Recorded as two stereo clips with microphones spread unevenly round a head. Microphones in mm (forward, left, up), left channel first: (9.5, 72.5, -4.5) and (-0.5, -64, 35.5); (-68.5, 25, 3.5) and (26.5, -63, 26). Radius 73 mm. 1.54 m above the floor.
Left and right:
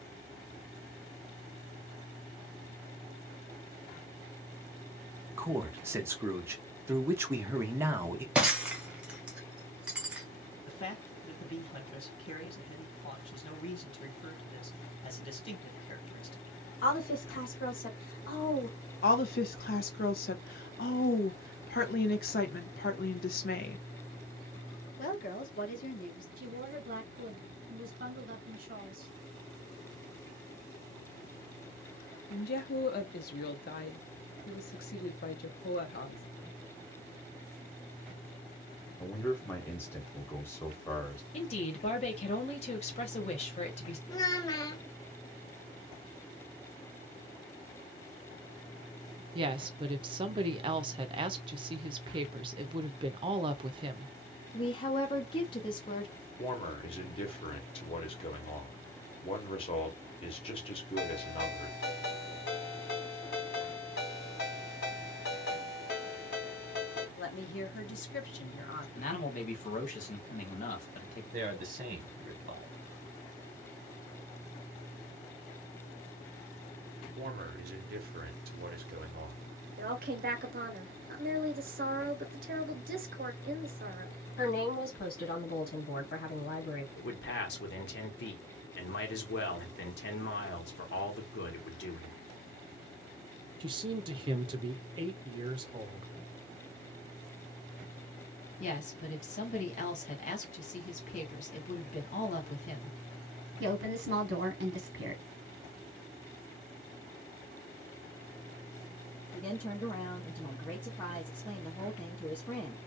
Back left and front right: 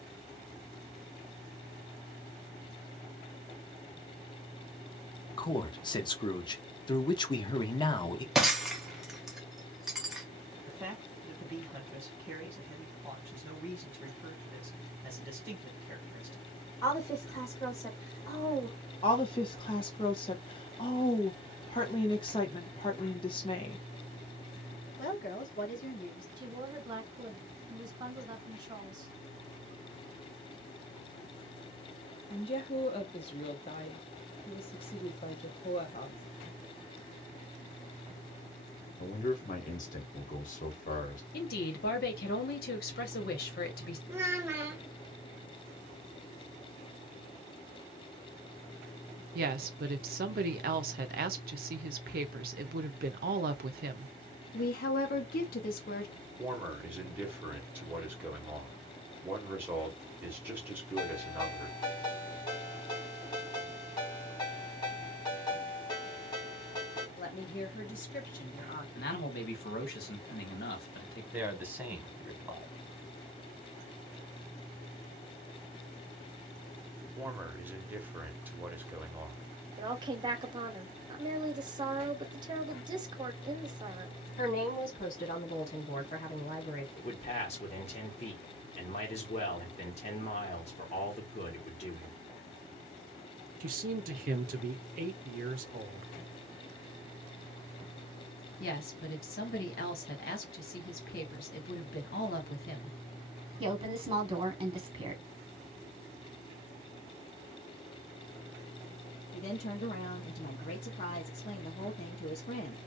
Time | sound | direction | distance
5.4 | a man speaking | 170° right | 0.6 m
8.3 | breaking glass | 100° right | 0.6 m
10.7 | a man speaking | 30° left | 1.2 m
16.8 | a woman speaking | 65° left | 1.1 m
19.0 | a woman speaking | 80° left | 0.6 m
25.0 | a woman speaking | 110° left | 0.8 m
26.4 | a woman speaking | 95° right | 1.1 m
32.3 | a woman speaking | 85° left | 0.8 m
39.0 | a man speaking | 160° left | 1.1 m
41.3 | a woman speaking | 135° left | 1.0 m
44.1 | a child speaking | 10° left | 0.5 m
49.4 | a woman speaking | 40° right | 0.5 m
54.5 | a woman speaking | 145° left | 0.7 m
56.4 | a man speaking | 35° left | 1.0 m
61.0 | a ringtone | 75° left | 1.6 m
67.2 | a woman speaking | 95° left | 0.9 m
69.0 | a man speaking | 125° left | 1.1 m
71.3 | a man speaking | 115° right | 1.0 m
77.2 | a man speaking | 120° right | 0.8 m
79.8 | a woman speaking | 95° right | 0.8 m
84.4 | a woman speaking | 95° left | 1.3 m
87.0 | a man speaking | 85° left | 1.1 m
93.6 | a man speaking | 45° right | 0.5 m
98.6 | a woman speaking | 125° left | 1.1 m
103.6 | a woman speaking | 100° right | 1.1 m
109.3 | a woman speaking | 175° left | 0.7 m